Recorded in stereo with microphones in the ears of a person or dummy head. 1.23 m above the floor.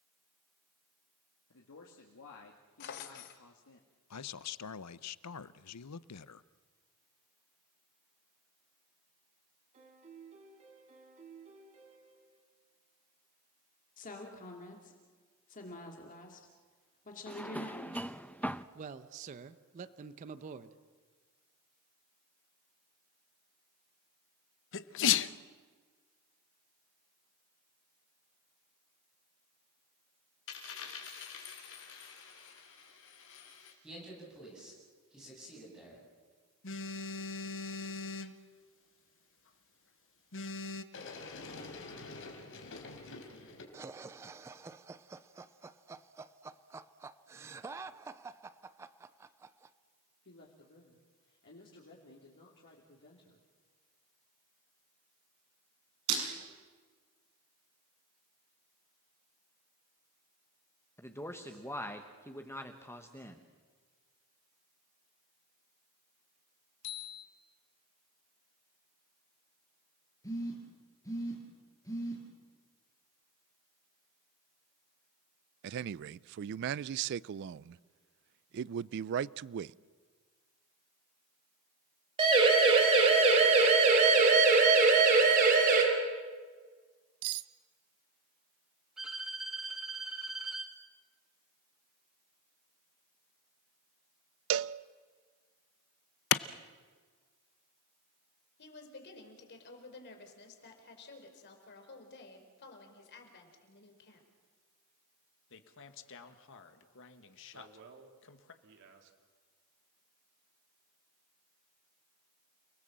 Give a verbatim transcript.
The door stood wide. His eyes tossed in. I saw Starlight start as he looked at her. So, comrades, said Miles at last, what shall we do? Well, sir, let them come aboard. He entered the police. He succeeded there. He left the room, and Mister Redmayne did not try to prevent her. Had the door stood wide, he would not have paused in. At any rate, for humanity's sake alone, it would be right to wait. He was beginning to get over the nervousness that had showed itself for a whole day following his advent in the new camp. They clamped down hard, grinding shut. How well, compre- he asked.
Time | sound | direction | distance
1.5 | a man speaking | 70° left (ahead or behind) | 1.8 m
2.8 | a drawer | 50° left (ahead or behind) | 1.5 m
4.1 | a man speaking | 85° left | 0.7 m
9.7 | a piano | 40° right (ahead or behind) | 3.5 m
14.0 | a woman speaking | 40° left (ahead or behind) | 3 m
17.3 | a drawer | 5° left (ahead or behind) | 0.6 m
18.8 | a man speaking | 45° right (ahead or behind) | 0.9 m
24.7 | a sneeze | 65° left (ahead or behind) | 1.1 m
30.5 | a dropped coin | 65° left (ahead or behind) | 4.5 m
33.8 | a man speaking | 10° right (ahead or behind) | 10 m
36.6 | a phone buzzing | 55° left (ahead or behind) | 1.1 m
40.9 | a sliding door | 65° left (ahead or behind) | 4.5 m
43.7 | laughter | 15° right (ahead or behind) | 0.7 m
50.2 | a woman speaking | 55° left (ahead or behind) | 3 m
56.1 | breaking glass | 70° right (ahead or behind) | 7 m
61.0 | a man speaking | 10° left (ahead or behind) | 1.3 m
66.8 | a bicycle bell | 55° left (ahead or behind) | 3.5 m
70.2 | a phone buzzing | 15° left (ahead or behind) | 6 m
75.6 | a man speaking | 65° right (ahead or behind) | 0.5 m
82.2 | a siren | 30° right (ahead or behind) | 4.5 m
87.2 | cutlery clinking | 55° right (ahead or behind) | 0.8 m
89.0 | a violin | 5° right (ahead or behind) | 2 m
94.5 | a cowbell | 75° right (ahead or behind) | 0.5 m
96.3 | a clap | 65° left (ahead or behind) | 0.7 m
98.6 | a woman speaking | 55° left (ahead or behind) | 5 m
105.5 | a man speaking | 65° left (ahead or behind) | 2.0 m
107.5 | a man speaking | 65° right (ahead or behind) | 3.5 m